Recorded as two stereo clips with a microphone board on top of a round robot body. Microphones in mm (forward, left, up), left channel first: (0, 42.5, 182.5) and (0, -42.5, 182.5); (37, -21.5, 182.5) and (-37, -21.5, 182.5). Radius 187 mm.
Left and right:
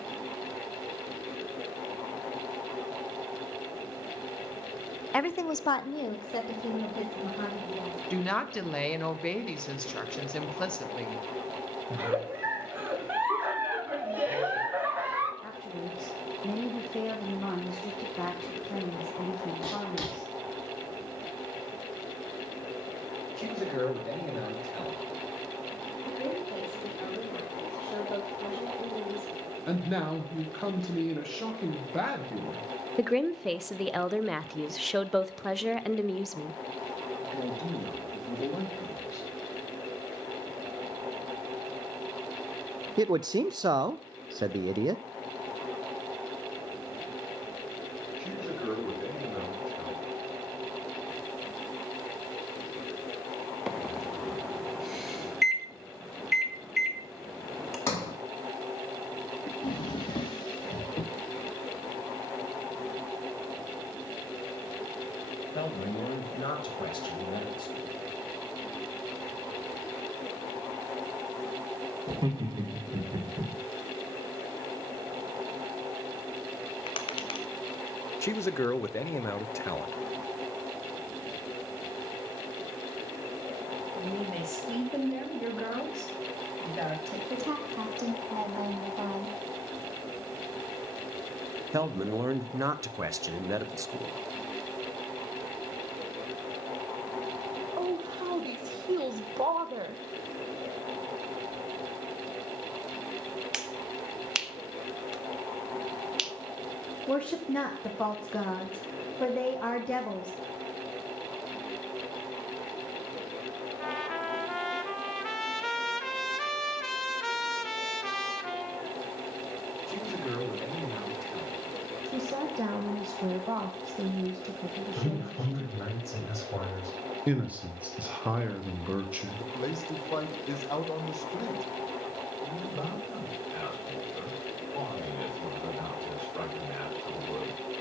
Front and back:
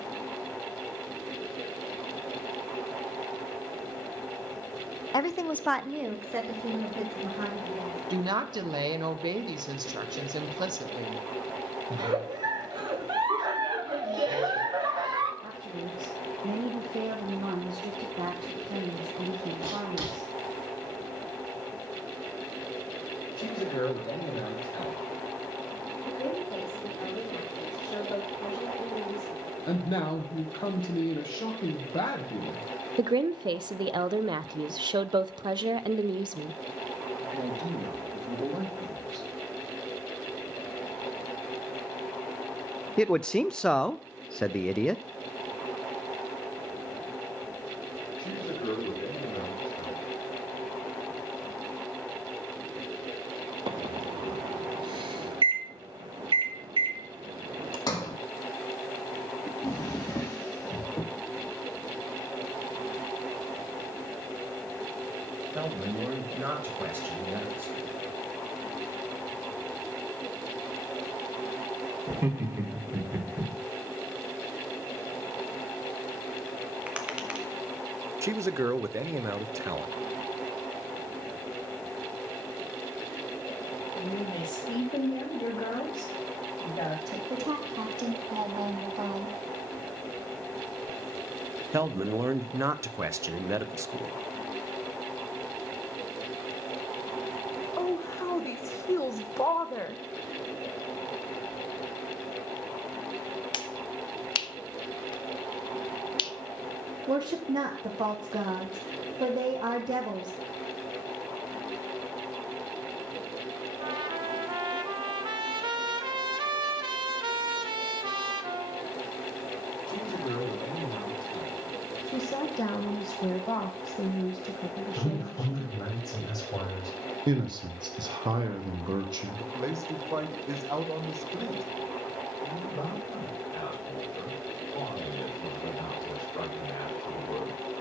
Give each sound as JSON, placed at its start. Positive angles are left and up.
{"t": 5.1, "sound": "a woman speaking", "azimuth_deg": 15, "distance_m": 0.7}
{"t": 8.1, "sound": "a woman speaking", "azimuth_deg": 170, "distance_m": 1.2}
{"t": 11.9, "sound": "a giggle", "azimuth_deg": -160, "distance_m": 1.3}
{"t": 15.4, "sound": "a woman speaking", "azimuth_deg": 175, "distance_m": 1.4}
{"t": 19.6, "sound": "writing", "azimuth_deg": 170, "distance_m": 5.0}
{"t": 23.4, "sound": "a man speaking", "azimuth_deg": 5, "distance_m": 4.5}
{"t": 26.1, "sound": "a woman speaking", "azimuth_deg": 35, "distance_m": 3.5}
{"t": 29.7, "sound": "a man speaking", "azimuth_deg": 5, "distance_m": 1.5}
{"t": 33.0, "sound": "a woman speaking", "azimuth_deg": 180, "distance_m": 0.8}
{"t": 37.2, "sound": "a man speaking", "azimuth_deg": 145, "distance_m": 2.5}
{"t": 43.0, "sound": "a man speaking", "azimuth_deg": -80, "distance_m": 0.5}
{"t": 48.2, "sound": "a man speaking", "azimuth_deg": -5, "distance_m": 5.5}
{"t": 53.7, "sound": "a microwave", "azimuth_deg": 180, "distance_m": 1.0}
{"t": 57.9, "sound": "a sliding door", "azimuth_deg": 30, "distance_m": 3.5}
{"t": 59.5, "sound": "a drawer", "azimuth_deg": 55, "distance_m": 0.6}
{"t": 65.5, "sound": "a man speaking", "azimuth_deg": 115, "distance_m": 2.5}
{"t": 72.1, "sound": "laughter", "azimuth_deg": -125, "distance_m": 2.0}
{"t": 76.9, "sound": "tapping", "azimuth_deg": 105, "distance_m": 0.7}
{"t": 78.2, "sound": "a man speaking", "azimuth_deg": 140, "distance_m": 0.8}
{"t": 84.0, "sound": "a woman speaking", "azimuth_deg": 10, "distance_m": 3.0}
{"t": 87.1, "sound": "a woman speaking", "azimuth_deg": -150, "distance_m": 2.5}
{"t": 91.7, "sound": "a man speaking", "azimuth_deg": -135, "distance_m": 0.8}
{"t": 97.8, "sound": "a woman speaking", "azimuth_deg": -55, "distance_m": 0.8}
{"t": 103.5, "sound": "a finger snap", "azimuth_deg": -5, "distance_m": 0.6}
{"t": 107.1, "sound": "a woman speaking", "azimuth_deg": 165, "distance_m": 1.5}
{"t": 113.8, "sound": "a trumpet", "azimuth_deg": 180, "distance_m": 1.2}
{"t": 119.9, "sound": "a man speaking", "azimuth_deg": 0, "distance_m": 3.5}
{"t": 122.0, "sound": "a woman speaking", "azimuth_deg": -40, "distance_m": 1.0}
{"t": 125.0, "sound": "a man speaking", "azimuth_deg": 30, "distance_m": 6.0}
{"t": 127.3, "sound": "a man speaking", "azimuth_deg": -165, "distance_m": 1.0}
{"t": 129.4, "sound": "a man speaking", "azimuth_deg": 135, "distance_m": 1.7}
{"t": 132.4, "sound": "a man speaking", "azimuth_deg": 15, "distance_m": 4.5}